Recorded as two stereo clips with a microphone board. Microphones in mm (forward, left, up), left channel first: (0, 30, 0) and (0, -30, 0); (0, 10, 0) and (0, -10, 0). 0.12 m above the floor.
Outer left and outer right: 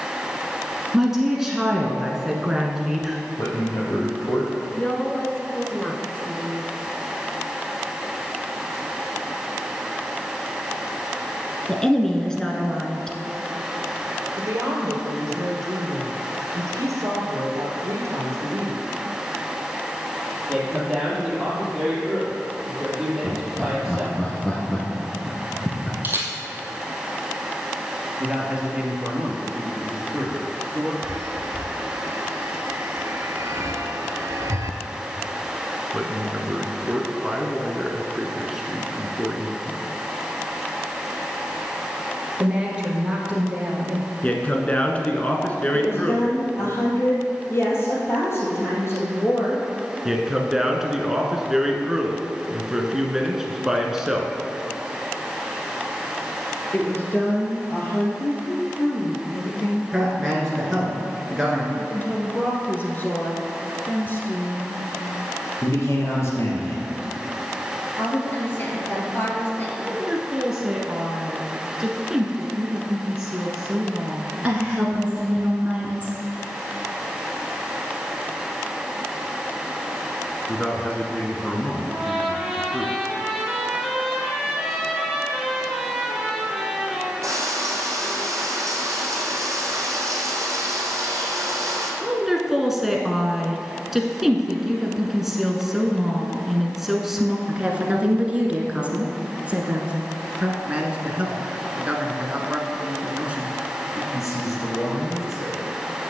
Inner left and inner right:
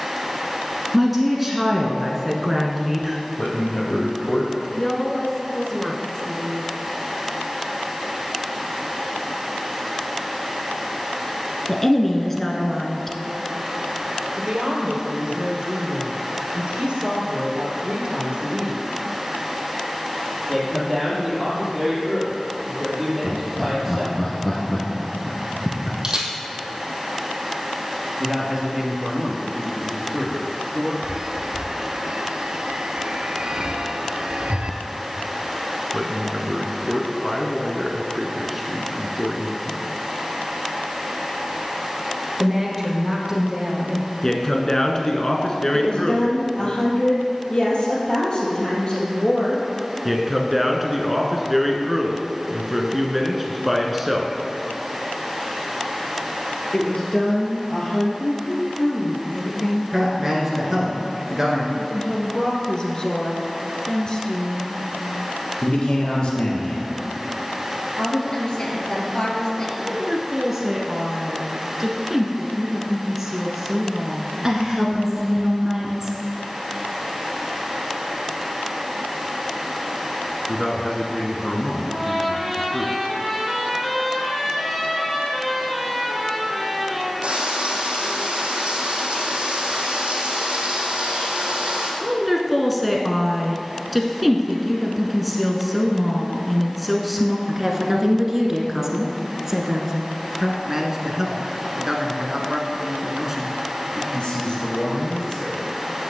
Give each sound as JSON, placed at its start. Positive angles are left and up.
{"t": 0.9, "sound": "a woman speaking", "side_deg": -10, "distance_m": 1.1}
{"t": 3.4, "sound": "a man speaking", "side_deg": 70, "distance_m": 4.0}
{"t": 4.7, "sound": "a woman speaking", "side_deg": 25, "distance_m": 1.4}
{"t": 11.7, "sound": "a woman speaking", "side_deg": 10, "distance_m": 1.2}
{"t": 14.4, "sound": "a woman speaking", "side_deg": -65, "distance_m": 3.0}
{"t": 20.5, "sound": "a man speaking", "side_deg": -5, "distance_m": 3.5}
{"t": 23.2, "sound": "laughter", "side_deg": 20, "distance_m": 1.6}
{"t": 26.0, "sound": "a camera shutter", "side_deg": -35, "distance_m": 1.7}
{"t": 28.2, "sound": "a man speaking", "side_deg": -15, "distance_m": 2.5}
{"t": 31.0, "sound": "a chime", "side_deg": -60, "distance_m": 0.8}
{"t": 35.9, "sound": "a man speaking", "side_deg": -10, "distance_m": 1.1}
{"t": 42.4, "sound": "a woman speaking", "side_deg": -15, "distance_m": 1.8}
{"t": 44.2, "sound": "a man speaking", "side_deg": 25, "distance_m": 1.3}
{"t": 45.7, "sound": "a woman speaking", "side_deg": 50, "distance_m": 3.0}
{"t": 50.0, "sound": "a man speaking", "side_deg": -10, "distance_m": 1.4}
{"t": 56.7, "sound": "a woman speaking", "side_deg": 35, "distance_m": 3.0}
{"t": 58.2, "sound": "a woman speaking", "side_deg": 50, "distance_m": 1.8}
{"t": 59.9, "sound": "a man speaking", "side_deg": -5, "distance_m": 1.9}
{"t": 61.8, "sound": "a woman speaking", "side_deg": 35, "distance_m": 1.6}
{"t": 65.6, "sound": "a man speaking", "side_deg": 50, "distance_m": 3.0}
{"t": 68.0, "sound": "a woman speaking", "side_deg": 35, "distance_m": 2.5}
{"t": 69.8, "sound": "a woman speaking", "side_deg": -10, "distance_m": 1.2}
{"t": 74.4, "sound": "a woman speaking", "side_deg": -20, "distance_m": 1.6}
{"t": 80.5, "sound": "a man speaking", "side_deg": 20, "distance_m": 1.2}
{"t": 81.9, "sound": "a trumpet", "side_deg": -5, "distance_m": 2.5}
{"t": 87.2, "sound": "frying", "side_deg": -70, "distance_m": 3.0}
{"t": 92.0, "sound": "a woman speaking", "side_deg": -5, "distance_m": 1.2}
{"t": 97.5, "sound": "a woman speaking", "side_deg": -20, "distance_m": 1.3}
{"t": 100.4, "sound": "a man speaking", "side_deg": -25, "distance_m": 1.4}
{"t": 104.1, "sound": "a man speaking", "side_deg": 65, "distance_m": 3.5}